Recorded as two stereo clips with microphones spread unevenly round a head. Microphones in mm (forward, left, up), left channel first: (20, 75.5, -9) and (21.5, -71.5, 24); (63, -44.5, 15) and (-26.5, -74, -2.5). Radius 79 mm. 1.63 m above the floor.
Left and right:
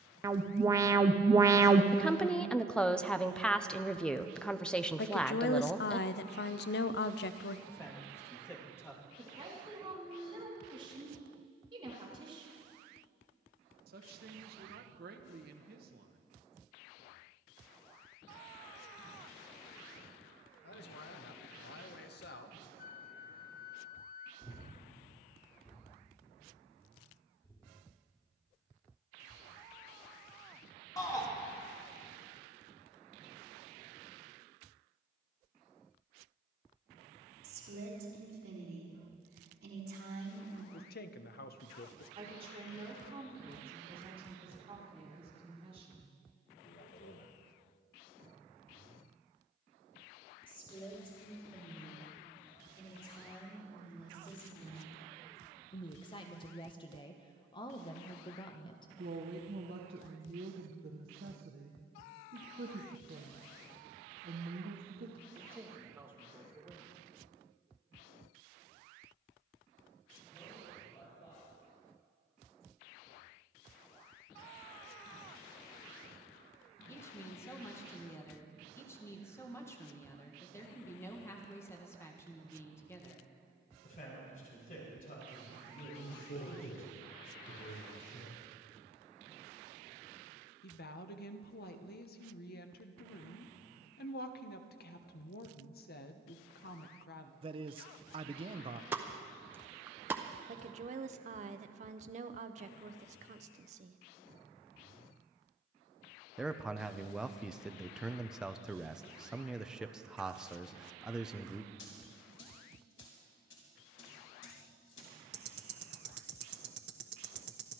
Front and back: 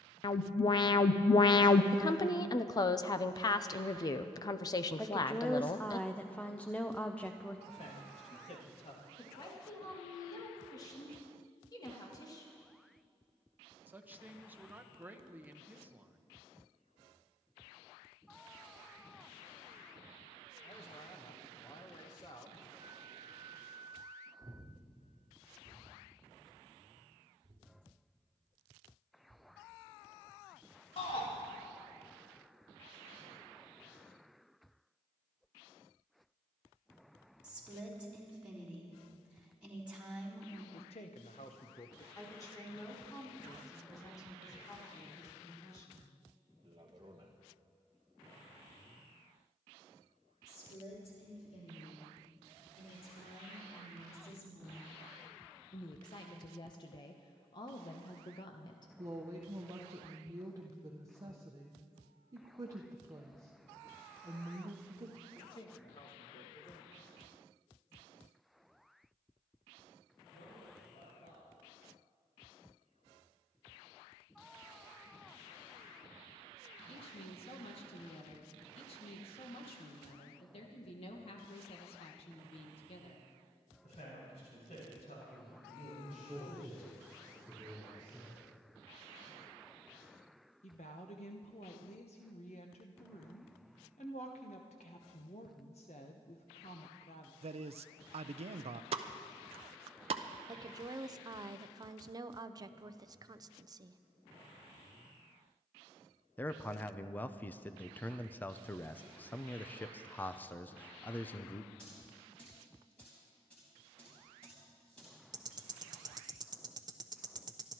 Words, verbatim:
The company and the clothes having passed in review, the conversation like flagged a, a little. Eye that finds no object worth. Fanny is too thick to touch. The careful one, no questions. You know how it is. Such things were not greatly in his line. There's Miranda, my way south. Split infinity. Any time. There's Jake in the house we drove to. I could show no confidence in presenting his body and his confession. You got a little bit. Split infinity. Any time in the existence. In the excitement of yesterday, all of them had forgotten it. Slowly, reluctantly yielding to the necessity, he quitted the place and mingled with it. There's Jake in the house we drove over. Each means so much to the other, each needs so much from the other, that there can be no halfway satisfaction in being together. The family is too thick to touch. Each forfeited the very necessity. He bowed again politely as he re-entered the room, and walking up to Captain Wharton, said with comic gravity, "That is, I began by..." Like a joyless eye that finds no object worth its constancy. Thereupon, having well feasted, they turned themselves to rest, some near the ship's hawsers, others in groups.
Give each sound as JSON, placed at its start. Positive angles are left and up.
{"t": 0.2, "sound": "an alarm", "azimuth_deg": -20, "distance_m": 0.6}
{"t": 1.9, "sound": "a woman speaking", "azimuth_deg": 0, "distance_m": 0.6}
{"t": 5.0, "sound": "a woman speaking", "azimuth_deg": 100, "distance_m": 0.5}
{"t": 7.7, "sound": "a man speaking", "azimuth_deg": 15, "distance_m": 2.5}
{"t": 9.2, "sound": "a woman speaking", "azimuth_deg": -30, "distance_m": 2.5}
{"t": 13.9, "sound": "a woman speaking", "azimuth_deg": -85, "distance_m": 1.3}
{"t": 20.6, "sound": "a man speaking", "azimuth_deg": 85, "distance_m": 1.1}
{"t": 22.8, "sound": "a flute", "azimuth_deg": 60, "distance_m": 0.7}
{"t": 24.4, "sound": "breathing", "azimuth_deg": 170, "distance_m": 1.5}
{"t": 31.0, "sound": "a shout", "azimuth_deg": 20, "distance_m": 3.5}
{"t": 37.4, "sound": "a woman speaking", "azimuth_deg": -80, "distance_m": 3.5}
{"t": 40.7, "sound": "a man speaking", "azimuth_deg": 70, "distance_m": 0.8}
{"t": 42.1, "sound": "a woman speaking", "azimuth_deg": -35, "distance_m": 4.0}
{"t": 46.6, "sound": "a man speaking", "azimuth_deg": 135, "distance_m": 1.1}
{"t": 50.5, "sound": "a woman speaking", "azimuth_deg": 30, "distance_m": 5.0}
{"t": 55.7, "sound": "a woman speaking", "azimuth_deg": 30, "distance_m": 0.9}
{"t": 59.0, "sound": "a woman speaking", "azimuth_deg": -105, "distance_m": 1.1}
{"t": 65.3, "sound": "a man speaking", "azimuth_deg": -15, "distance_m": 1.8}
{"t": 70.3, "sound": "a man speaking", "azimuth_deg": 30, "distance_m": 6.0}
{"t": 76.9, "sound": "a woman speaking", "azimuth_deg": 15, "distance_m": 1.6}
{"t": 83.8, "sound": "a man speaking", "azimuth_deg": 55, "distance_m": 6.5}
{"t": 86.0, "sound": "a man speaking", "azimuth_deg": 120, "distance_m": 4.5}
{"t": 90.6, "sound": "a woman speaking", "azimuth_deg": 70, "distance_m": 0.9}
{"t": 97.4, "sound": "a man speaking", "azimuth_deg": -145, "distance_m": 0.6}
{"t": 98.9, "sound": "a pop", "azimuth_deg": -155, "distance_m": 0.7}
{"t": 100.5, "sound": "a woman speaking", "azimuth_deg": -110, "distance_m": 0.6}
{"t": 106.4, "sound": "a man speaking", "azimuth_deg": -25, "distance_m": 0.6}
{"t": 111.8, "sound": "a dropped coin", "azimuth_deg": 95, "distance_m": 3.5}
{"t": 115.3, "sound": "ticking", "azimuth_deg": -110, "distance_m": 1.0}